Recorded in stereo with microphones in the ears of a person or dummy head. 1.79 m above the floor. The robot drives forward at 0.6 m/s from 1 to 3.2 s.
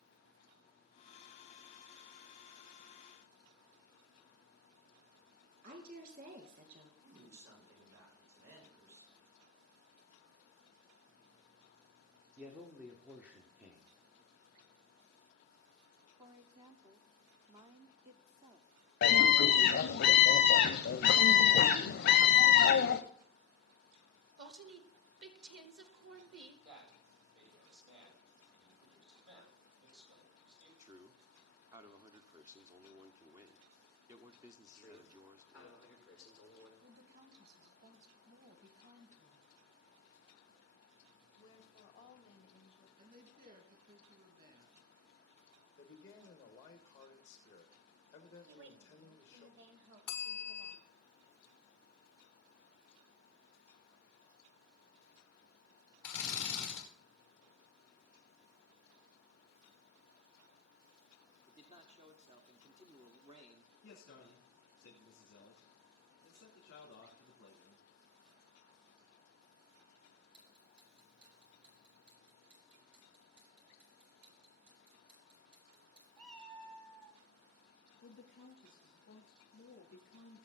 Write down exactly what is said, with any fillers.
I dare say, said John. You knew something about its manners. Yet only a portion came. For example, mind itself. Ought to need big tins of corned beef. That they don't understand. True. Out of a hundred persons, only one can win. Yet what business is that of yours? Out of a hundred persons, only one. When the countesses once more be kind to us. Wherefore all engines were, and they did because you were there. They began in a light-hearted spirit, evidently Wait, intending to show. Vain hope to give up. It did not show itself in continual rain. Yes, darling, said Missus Ellis, and sent the child off to the playroom. Would the countesses once more be kind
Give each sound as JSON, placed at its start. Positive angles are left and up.
{"t": 5.6, "sound": "a woman speaking", "side_deg": -50, "distance_m": 2.5}
{"t": 7.0, "sound": "a woman speaking", "side_deg": -85, "distance_m": 6.0}
{"t": 12.4, "sound": "a man speaking", "side_deg": -5, "distance_m": 1.0}
{"t": 16.2, "sound": "a woman speaking", "side_deg": -15, "distance_m": 0.6}
{"t": 19.0, "sound": "a scream", "side_deg": 45, "distance_m": 0.8}
{"t": 24.4, "sound": "a woman speaking", "side_deg": -70, "distance_m": 1.1}
{"t": 26.6, "sound": "a man speaking", "side_deg": -80, "distance_m": 7.5}
{"t": 30.8, "sound": "a man speaking", "side_deg": -15, "distance_m": 0.8}
{"t": 34.7, "sound": "a man speaking", "side_deg": 0, "distance_m": 5.5}
{"t": 36.8, "sound": "a woman speaking", "side_deg": -60, "distance_m": 1.9}
{"t": 41.3, "sound": "a woman speaking", "side_deg": 25, "distance_m": 2.0}
{"t": 43.0, "sound": "a man speaking", "side_deg": -50, "distance_m": 2.5}
{"t": 45.8, "sound": "a man speaking", "side_deg": 15, "distance_m": 1.8}
{"t": 48.5, "sound": "a woman speaking", "side_deg": -70, "distance_m": 1.9}
{"t": 50.1, "sound": "a bell", "side_deg": 5, "distance_m": 1.2}
{"t": 56.0, "sound": "a drill", "side_deg": 10, "distance_m": 2.5}
{"t": 61.5, "sound": "a man speaking", "side_deg": -20, "distance_m": 0.7}
{"t": 63.8, "sound": "a man speaking", "side_deg": 45, "distance_m": 3.0}
{"t": 70.3, "sound": "ticking", "side_deg": -80, "distance_m": 7.5}
{"t": 76.2, "sound": "a cat meowing", "side_deg": -55, "distance_m": 2.5}
{"t": 78.0, "sound": "a woman speaking", "side_deg": 55, "distance_m": 3.0}